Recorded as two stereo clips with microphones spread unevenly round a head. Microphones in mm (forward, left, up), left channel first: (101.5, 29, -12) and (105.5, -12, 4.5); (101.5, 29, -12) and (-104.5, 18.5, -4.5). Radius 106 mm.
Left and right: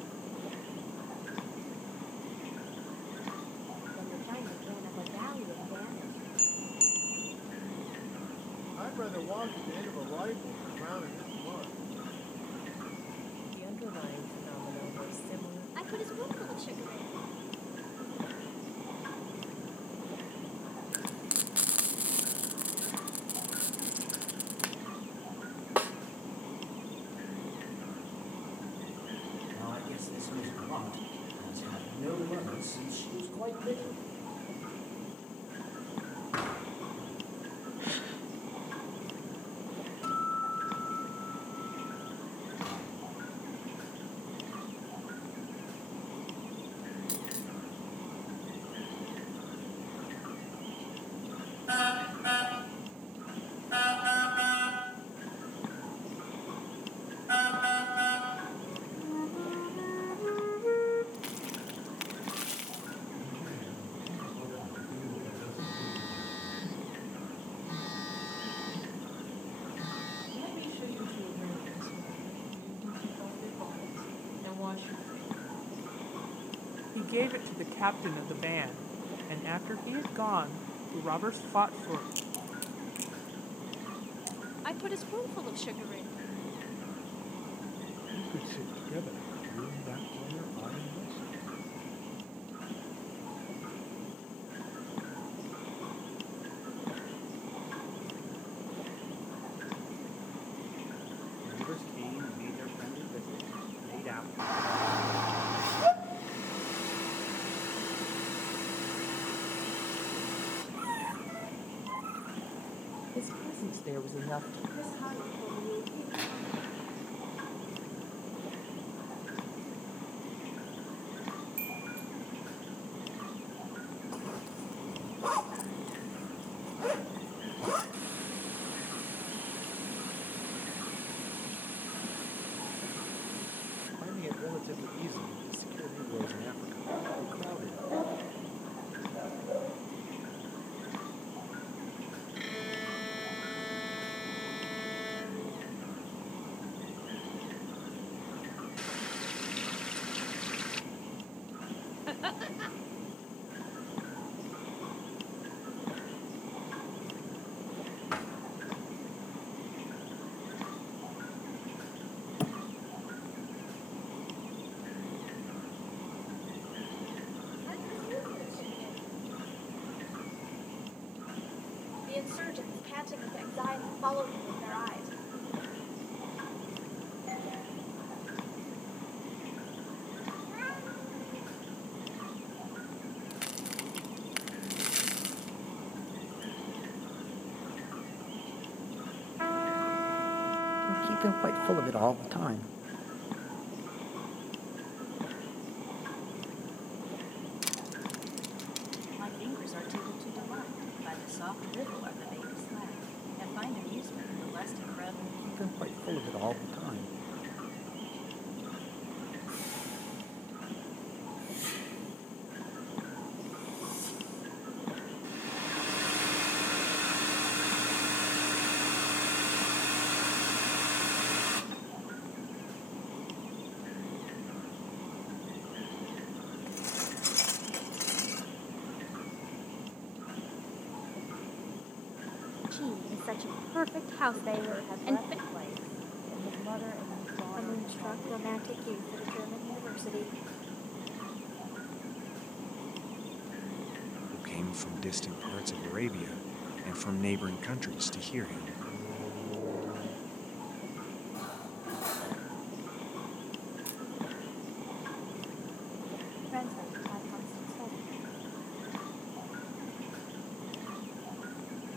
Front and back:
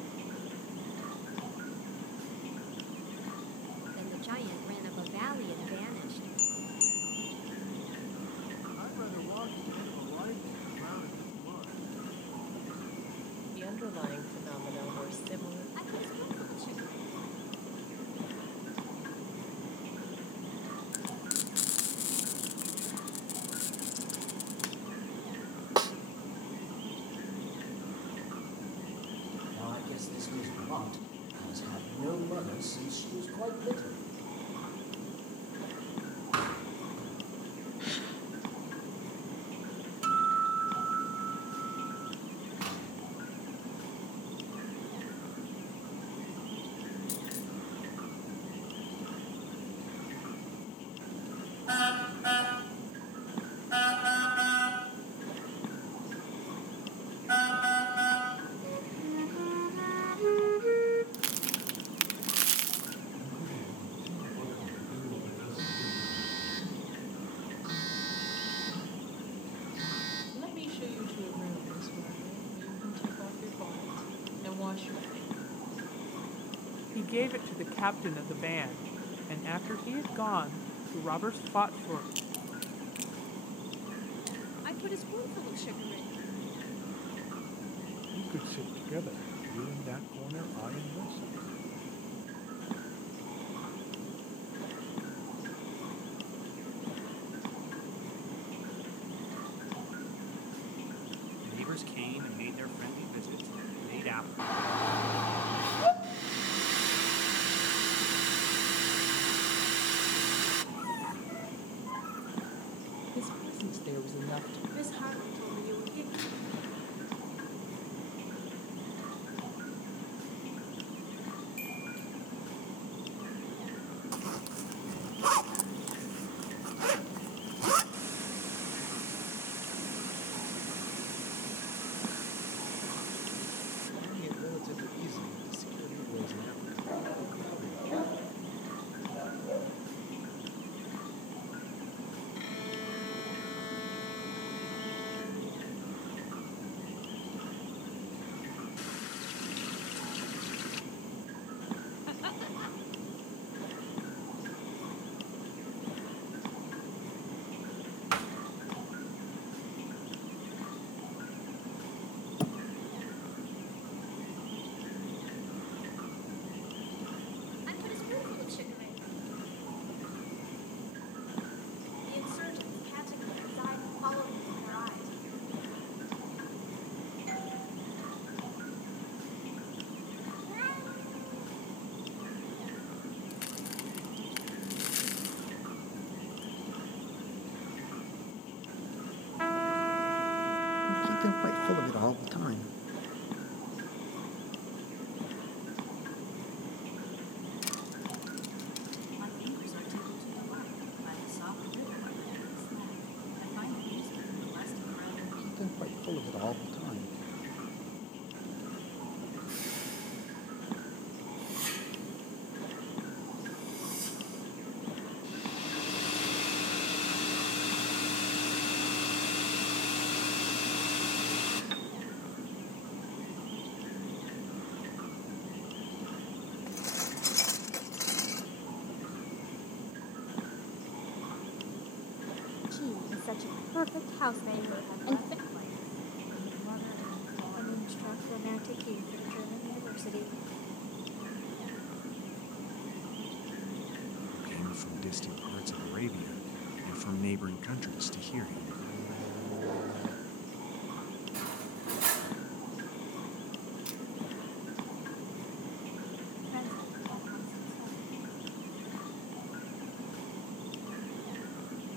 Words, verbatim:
Then the giant ran up a valley and vanished. I'd rather walk at the end of a rifle than drown in this mud. The underlying phenomena were similar. I could as well pull the trigger. This Miss Plant has had no mother since she was quite little. He gave it to the captain of the band, and after he had gone, the robbers fought for it. I put a spoonful of sugar in. You could sit together, you in that corner, I in this. Neighbors came and made their friendly visits, made out. His presence there was enough to his heart told me you would give it. Finding it relatively easy to secure new ways in Africa. Crowded. Insurgents, catching with anxiety, followed me with their eyes. We keep them quite full of it all the time. My fingers are tickled to delight by the soft rhythm of the baby slap, and find amusement in the lust of brother. Keep them quite full of it all the time. Such a perfect house they were and fit place from his mother and his father. A moonstruck romantic youth at a German university. Who came from distant parts of Arabia and from neighboring countries to hear him.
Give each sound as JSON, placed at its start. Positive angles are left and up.
{"t": 4.0, "sound": "a woman speaking", "azimuth_deg": -140, "distance_m": 0.6}
{"t": 6.4, "sound": "a bell", "azimuth_deg": -10, "distance_m": 1.4}
{"t": 8.8, "sound": "a man speaking", "azimuth_deg": -5, "distance_m": 1.5}
{"t": 13.5, "sound": "a woman speaking", "azimuth_deg": 90, "distance_m": 1.6}
{"t": 15.8, "sound": "a woman speaking", "azimuth_deg": -20, "distance_m": 4.0}
{"t": 20.9, "sound": "frying", "azimuth_deg": -40, "distance_m": 1.1}
{"t": 25.8, "sound": "a snare drum", "azimuth_deg": -105, "distance_m": 0.7}
{"t": 29.5, "sound": "a man speaking", "azimuth_deg": -105, "distance_m": 5.0}
{"t": 36.3, "sound": "a door slam", "azimuth_deg": -160, "distance_m": 8.5}
{"t": 37.8, "sound": "a gasp", "azimuth_deg": -85, "distance_m": 9.0}
{"t": 40.0, "sound": "a guitar", "azimuth_deg": -170, "distance_m": 2.0}
{"t": 42.6, "sound": "knocking", "azimuth_deg": 180, "distance_m": 8.0}
{"t": 47.1, "sound": "a dropped coin", "azimuth_deg": -25, "distance_m": 2.5}
{"t": 51.7, "sound": "a car horn", "azimuth_deg": -100, "distance_m": 8.5}
{"t": 58.6, "sound": "a flute", "azimuth_deg": 135, "distance_m": 1.0}
{"t": 61.1, "sound": "a crack", "azimuth_deg": 180, "distance_m": 0.9}
{"t": 63.2, "sound": "a man speaking", "azimuth_deg": -115, "distance_m": 9.5}
{"t": 65.5, "sound": "a phone buzzing", "azimuth_deg": 165, "distance_m": 5.0}
{"t": 70.3, "sound": "a woman speaking", "azimuth_deg": -90, "distance_m": 4.0}
{"t": 77.0, "sound": "a woman speaking", "azimuth_deg": -75, "distance_m": 0.5}
{"t": 82.1, "sound": "a crack", "azimuth_deg": -90, "distance_m": 1.7}
{"t": 84.6, "sound": "a woman speaking", "azimuth_deg": 40, "distance_m": 0.7}
{"t": 88.1, "sound": "a man speaking", "azimuth_deg": 100, "distance_m": 1.0}
{"t": 101.4, "sound": "a man speaking", "azimuth_deg": 180, "distance_m": 0.9}
{"t": 104.4, "sound": "a shout", "azimuth_deg": -80, "distance_m": 3.0}
{"t": 106.0, "sound": "a hair dryer", "azimuth_deg": 165, "distance_m": 1.1}
{"t": 110.7, "sound": "a squeak", "azimuth_deg": -75, "distance_m": 0.7}
{"t": 113.2, "sound": "a woman speaking", "azimuth_deg": 50, "distance_m": 1.0}
{"t": 114.7, "sound": "a woman speaking", "azimuth_deg": 150, "distance_m": 3.0}
{"t": 116.1, "sound": "a gunshot", "azimuth_deg": -35, "distance_m": 5.0}
{"t": 121.6, "sound": "a chime", "azimuth_deg": -85, "distance_m": 3.0}
{"t": 124.1, "sound": "a zipper", "azimuth_deg": -175, "distance_m": 1.1}
{"t": 127.9, "sound": "a hiss", "azimuth_deg": -110, "distance_m": 0.6}
{"t": 134.0, "sound": "a man speaking", "azimuth_deg": -35, "distance_m": 1.5}
{"t": 136.9, "sound": "a dog barking", "azimuth_deg": -85, "distance_m": 6.0}
{"t": 142.3, "sound": "a violin", "azimuth_deg": 5, "distance_m": 5.5}
{"t": 148.8, "sound": "a running tap", "azimuth_deg": 20, "distance_m": 0.8}
{"t": 152.1, "sound": "laughter", "azimuth_deg": 0, "distance_m": 1.2}
{"t": 158.1, "sound": "a door slam", "azimuth_deg": -175, "distance_m": 1.4}
{"t": 162.4, "sound": "a thud", "azimuth_deg": 65, "distance_m": 1.0}
{"t": 167.7, "sound": "a woman speaking", "azimuth_deg": 160, "distance_m": 6.0}
{"t": 172.1, "sound": "a woman speaking", "azimuth_deg": -25, "distance_m": 4.0}
{"t": 177.3, "sound": "a doorbell", "azimuth_deg": -130, "distance_m": 8.0}
{"t": 180.4, "sound": "a cat meowing", "azimuth_deg": -125, "distance_m": 0.9}
{"t": 183.3, "sound": "a crack", "azimuth_deg": -25, "distance_m": 2.0}
{"t": 189.4, "sound": "a trumpet", "azimuth_deg": -90, "distance_m": 2.0}
{"t": 190.9, "sound": "a man speaking", "azimuth_deg": -30, "distance_m": 1.1}
{"t": 197.6, "sound": "crushing", "azimuth_deg": 0, "distance_m": 1.6}
{"t": 199.2, "sound": "a woman speaking", "azimuth_deg": -20, "distance_m": 6.0}
{"t": 205.2, "sound": "a man speaking", "azimuth_deg": -45, "distance_m": 0.6}
{"t": 209.5, "sound": "a whoosh", "azimuth_deg": -125, "distance_m": 10.0}
{"t": 215.2, "sound": "a hair dryer", "azimuth_deg": -60, "distance_m": 3.0}
{"t": 221.7, "sound": "a piano", "azimuth_deg": -145, "distance_m": 0.5}
{"t": 226.7, "sound": "dishes clattering", "azimuth_deg": 80, "distance_m": 0.9}
{"t": 232.7, "sound": "a woman speaking", "azimuth_deg": -5, "distance_m": 0.5}
{"t": 234.3, "sound": "a woman speaking", "azimuth_deg": -20, "distance_m": 1.3}
{"t": 237.6, "sound": "a woman speaking", "azimuth_deg": 40, "distance_m": 1.7}
{"t": 244.3, "sound": "a man speaking", "azimuth_deg": 15, "distance_m": 0.7}
{"t": 248.8, "sound": "a microwave", "azimuth_deg": -135, "distance_m": 4.0}
{"t": 251.3, "sound": "cutlery clinking", "azimuth_deg": 160, "distance_m": 4.5}
{"t": 253.8, "sound": "a camera shutter", "azimuth_deg": -95, "distance_m": 0.6}
{"t": 256.5, "sound": "a woman speaking", "azimuth_deg": -5, "distance_m": 1.6}